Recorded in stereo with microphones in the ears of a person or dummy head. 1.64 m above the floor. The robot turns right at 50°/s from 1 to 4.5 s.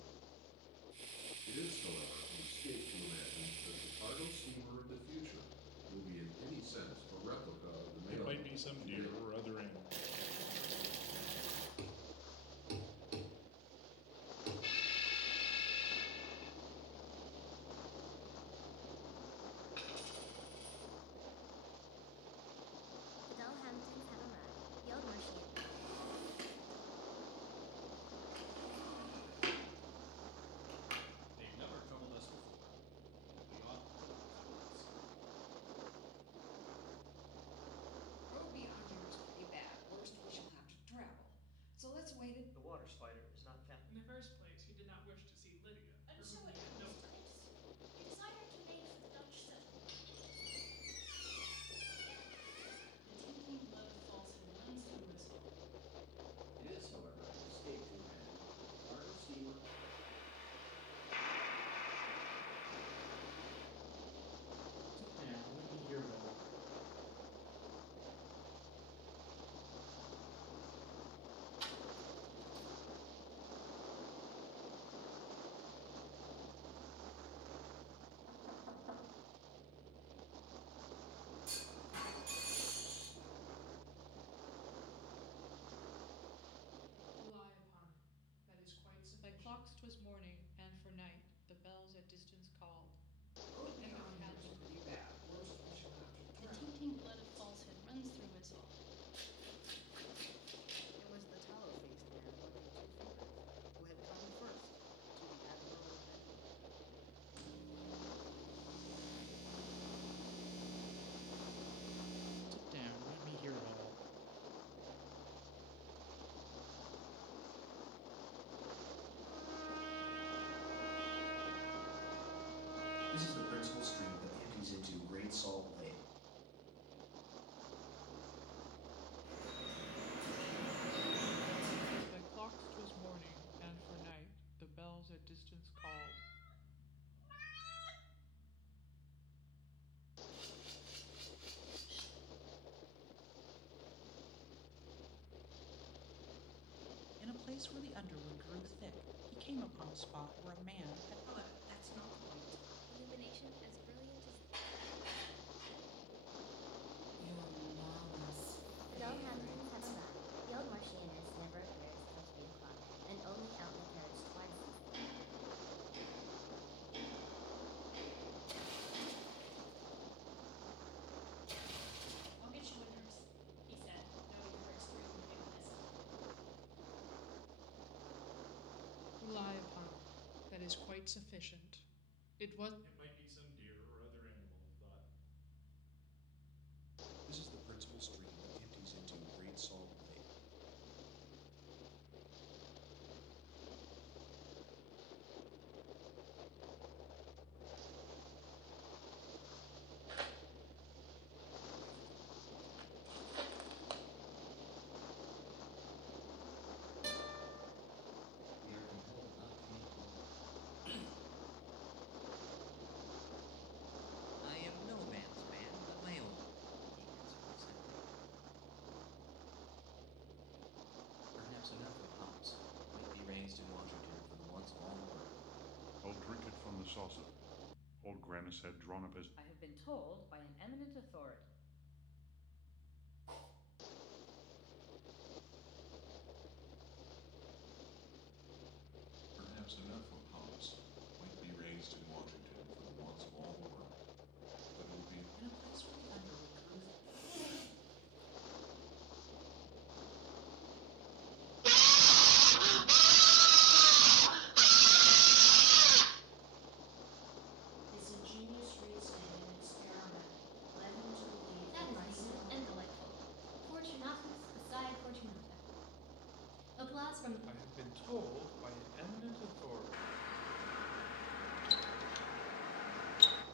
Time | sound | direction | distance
1.5 | a man speaking | 85° left | 1.7 m
8.1 | a man speaking | 35° left (ahead or behind) | 0.9 m
9.9 | boiling | 40° right (ahead or behind) | 1.0 m
11.8 | a thud | 55° right (ahead or behind) | 2 m
14.6 | an alarm | 30° left (ahead or behind) | 0.5 m
19.8 | a dropped coin | 10° left (ahead or behind) | 3.5 m
23.3 | a woman speaking | 65° left (ahead or behind) | 0.8 m
25.6 | a drawer | 40° right (ahead or behind) | 2 m
31.4 | a man speaking | 75° right (ahead or behind) | 0.9 m
38.3 | a woman speaking | 50° left (ahead or behind) | 1.6 m
42.5 | a man speaking | 5° left (ahead or behind) | 1.9 m
43.9 | a woman speaking | 65° right (ahead or behind) | 2.5 m
46.1 | a woman speaking | 85° right | 4 m
49.9 | a squeak | 30° left (ahead or behind) | 3 m
53.0 | a woman speaking | 80° right | 4.5 m
56.6 | a man speaking | 15° right (ahead or behind) | 5 m
59.6 | an explosion | 45° left (ahead or behind) | 3 m
65.0 | a man speaking | 5° left (ahead or behind) | 2 m
71.6 | keys jangling | 30° right (ahead or behind) | 3.5 m
78.3 | knocking | 50° right (ahead or behind) | 3.5 m
81.5 | a clunk | 65° right (ahead or behind) | 4.5 m
87.2 | a woman speaking | 45° right (ahead or behind) | 4 m
89.2 | a woman speaking | 45° left (ahead or behind) | 1.5 m
93.5 | a woman speaking | 80° right | 4 m
96.4 | a woman speaking | centre (ahead or behind) | 1.3 m
99.1 | crumpling | 65° right (ahead or behind) | 4.5 m
101.0 | a man speaking | 60° left (ahead or behind) | 1.1 m
107.4 | a microwave | 70° right (ahead or behind) | 4.5 m
112.5 | a man speaking | 50° right (ahead or behind) | 0.8 m
119.2 | a trumpet | 75° right (ahead or behind) | 3.5 m
123.1 | a man speaking | 40° right (ahead or behind) | 4.5 m
129.2 | dripping | 35° right (ahead or behind) | 4 m
132.1 | a woman speaking | 10° left (ahead or behind) | 0.7 m
135.8 | a cat meowing | 50° left (ahead or behind) | 1.5 m
140.3 | a camera shutter | 5° right (ahead or behind) | 1.6 m
147.2 | a woman speaking | 5° right (ahead or behind) | 0.8 m
151.3 | a woman speaking | 85° right | 2 m
152.9 | a woman speaking | 60° right (ahead or behind) | 0.8 m
154.5 | dishes clattering | 45° right (ahead or behind) | 4.5 m
157.2 | a woman speaking | 20° right (ahead or behind) | 4.5 m
158.9 | a woman speaking | 20° right (ahead or behind) | 0.8 m
164.9 | ticking | 35° right (ahead or behind) | 1.5 m
168.5 | an explosion | 25° right (ahead or behind) | 3.5 m
172.4 | a woman speaking | 35° right (ahead or behind) | 3.5 m
179.2 | a woman speaking | 40° left (ahead or behind) | 0.7 m
182.8 | a man speaking | 85° right | 4 m
187.3 | a man speaking | 35° right (ahead or behind) | 1.1 m
200.1 | tearing paper | 20° right (ahead or behind) | 0.5 m
207.0 | a guitar | 15° right (ahead or behind) | 1.8 m
208.6 | a man speaking | 20° right (ahead or behind) | 2.5 m
210.8 | throat clearing | 10° left (ahead or behind) | 1.0 m
214.4 | a man speaking | 50° left (ahead or behind) | 0.9 m
221.4 | a man speaking | 25° right (ahead or behind) | 1.2 m
226.0 | a man speaking | 10° right (ahead or behind) | 0.5 m
229.4 | a man speaking | 30° left (ahead or behind) | 0.9 m
233.3 | a whoosh | 60° right (ahead or behind) | 1.9 m
239.4 | a man speaking | 25° left (ahead or behind) | 1.8 m
245.3 | a woman speaking | 30° right (ahead or behind) | 3.5 m
247.0 | a zipper | 10° left (ahead or behind) | 1.8 m
251.6 | a scream | 85° right | 0.5 m
257.9 | a woman speaking | 35° right (ahead or behind) | 2.5 m
261.7 | a woman speaking | 25° right (ahead or behind) | 3 m
267.5 | a man speaking | 5° right (ahead or behind) | 1.7 m
269.9 | a doorbell | 45° left (ahead or behind) | 0.8 m